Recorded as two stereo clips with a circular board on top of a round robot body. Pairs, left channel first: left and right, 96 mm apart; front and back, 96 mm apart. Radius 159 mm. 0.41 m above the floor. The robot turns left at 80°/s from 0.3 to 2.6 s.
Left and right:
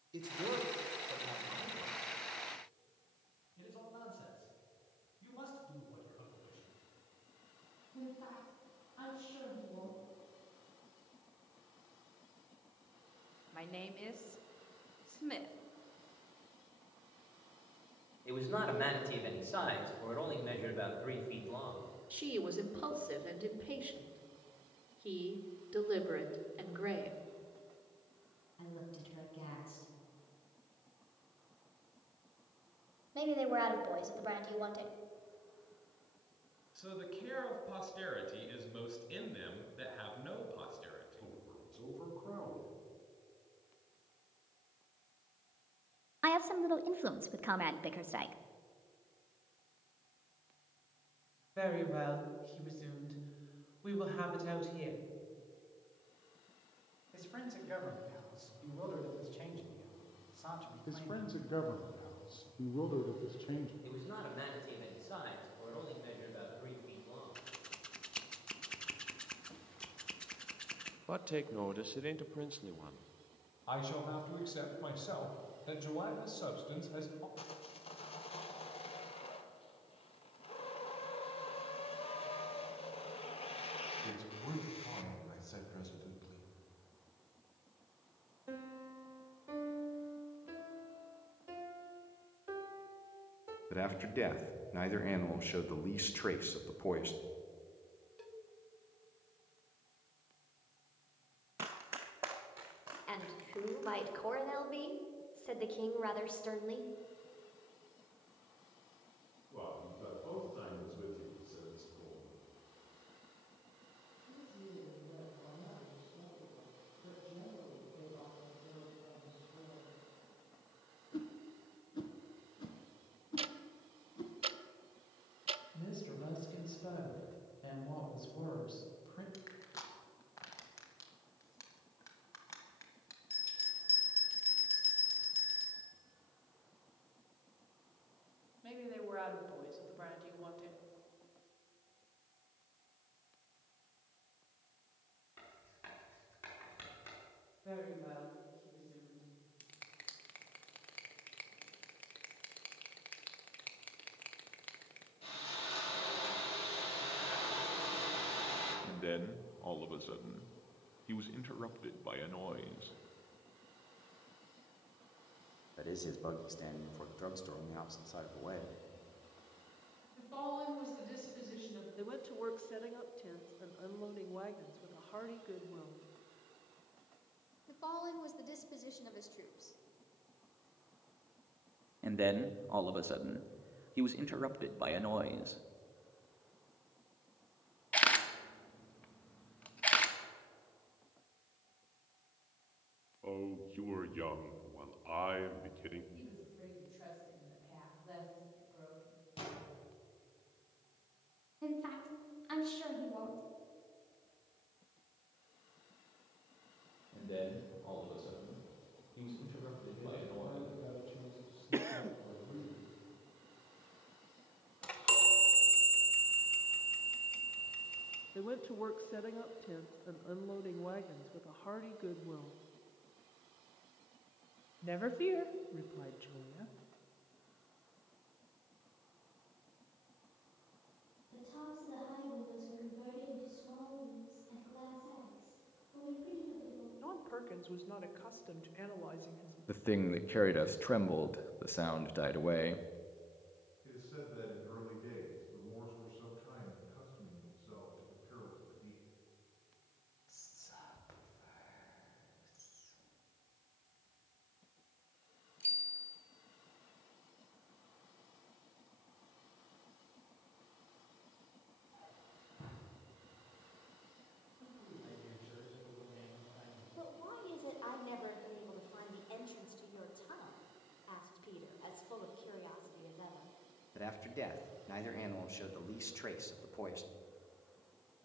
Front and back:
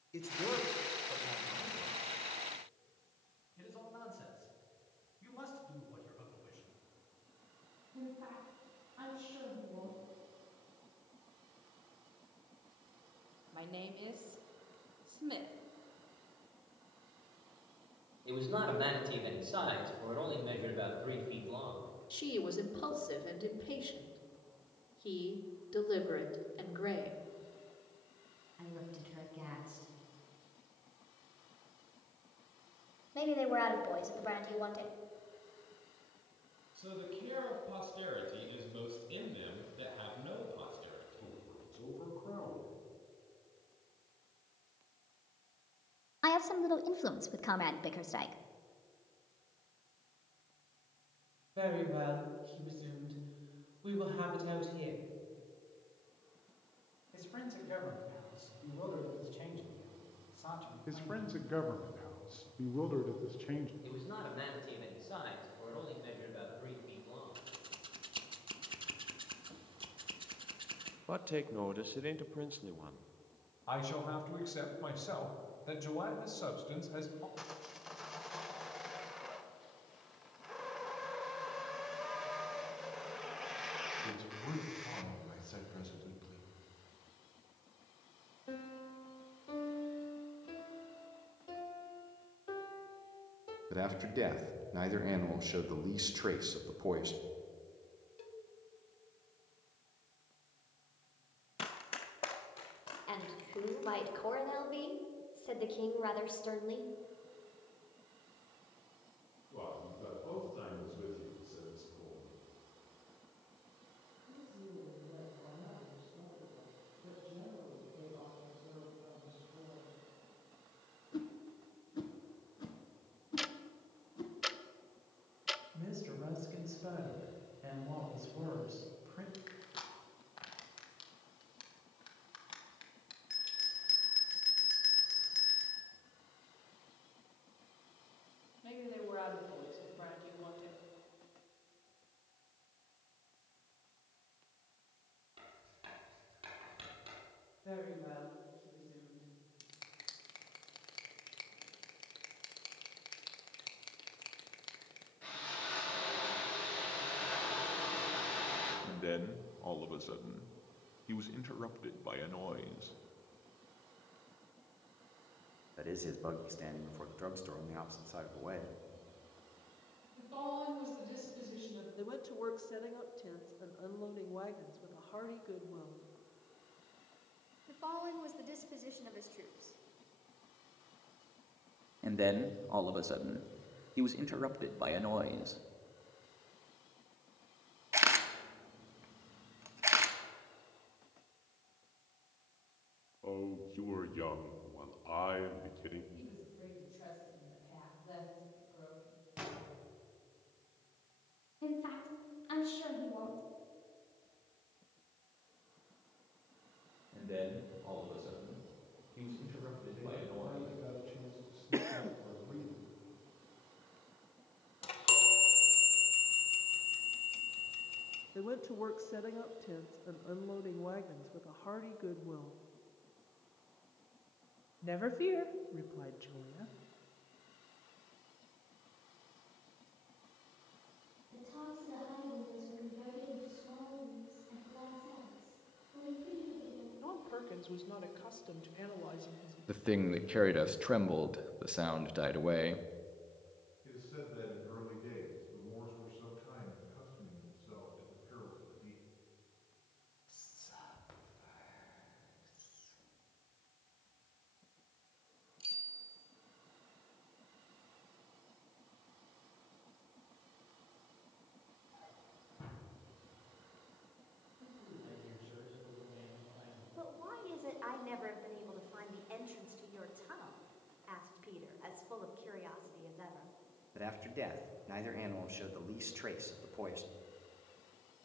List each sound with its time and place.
0.1 s a man speaking: 55° right, 2.5 m; by 2.0 s 170° left, 2.5 m
3.6 s a man speaking: 60° left, 5 m
7.9 s a woman speaking: 130° left, 6 m
13.5 s a woman speaking: 165° left, 1.4 m
18.2 s a man speaking: 160° left, 3 m
22.1 s a woman speaking: 20° right, 2 m
28.6 s a woman speaking: 105° left, 5.5 m
33.1 s a woman speaking: 40° right, 2.0 m
36.8 s a man speaking: straight behind, 3.5 m
41.2 s a man speaking: 5° left, 4.5 m
46.2 s a woman speaking: 30° right, 1.0 m
51.6 s a woman speaking: 170° left, 3.5 m
57.1 s a man speaking: 5° left, 4 m
60.9 s a man speaking: 75° left, 1.2 m
63.8 s a man speaking: 30° left, 3 m
67.3 s scissors: 170° left, 1.0 m
71.1 s a man speaking: 145° right, 0.8 m
73.7 s a man speaking: 50° left, 2.5 m
77.4 s sawing: 95° left, 1.0 m
84.0 s a man speaking: 40° left, 3.5 m
88.5 s a piano: 25° right, 1.8 m
93.7 s a man speaking: 150° left, 1.3 m
98.2 s a cowbell: straight ahead, 0.8 m
101.6 s running footsteps: 25° right, 0.5 m
103.1 s a woman speaking: 15° left, 2.5 m
109.5 s a man speaking: 20° left, 6 m
114.3 s a woman speaking: 125° left, 6 m
121.1 s a whoosh: 45° left, 1.3 m
123.4 s ticking: 90° right, 0.6 m
125.7 s a woman speaking: 120° left, 4 m
129.3 s crushing: 30° left, 1.8 m
133.3 s a bell: 100° left, 2.5 m
138.6 s a woman speaking: 5° right, 3.5 m
145.4 s writing: 155° left, 4.5 m
147.7 s a woman speaking: 5° left, 3.5 m
149.6 s a finger snap: 20° left, 1.5 m
155.2 s sawing: 75° left, 5 m
158.8 s a man speaking: 35° left, 1.1 m
165.8 s a man speaking: 120° left, 1.5 m
170.2 s a woman speaking: 160° left, 8 m
172.0 s a woman speaking: 15° left, 1.5 m
177.7 s a woman speaking: 125° left, 1.7 m
182.0 s a man speaking: 140° right, 1.0 m
187.9 s a camera shutter: 150° left, 1.4 m
193.2 s a man speaking: 25° right, 1.3 m
196.1 s a woman speaking: straight ahead, 5.5 m
199.4 s a gunshot: 100° left, 4.5 m
201.6 s a woman speaking: 5° left, 5 m
207.1 s a man speaking: 120° left, 2.5 m
209.8 s a man speaking: 95° left, 3.5 m
211.7 s a cough: 140° right, 1.1 m
214.8 s a chime: 10° left, 1.3 m
218.3 s a woman speaking: 30° left, 0.9 m
224.8 s a woman speaking: 40° left, 1.1 m
231.3 s a woman speaking: 120° left, 6.5 m
237.0 s a woman speaking: 20° left, 1.7 m
239.7 s a man speaking: 115° left, 0.8 m
243.8 s a man speaking: 30° left, 5.5 m
250.3 s whispering: 35° left, 3.5 m
255.6 s a bicycle bell: 160° left, 3.5 m
261.9 s a drawer: 45° left, 4.5 m
264.6 s a man speaking: 160° left, 4.5 m
266.9 s a woman speaking: 110° left, 2.5 m
273.9 s a man speaking: 130° left, 1.8 m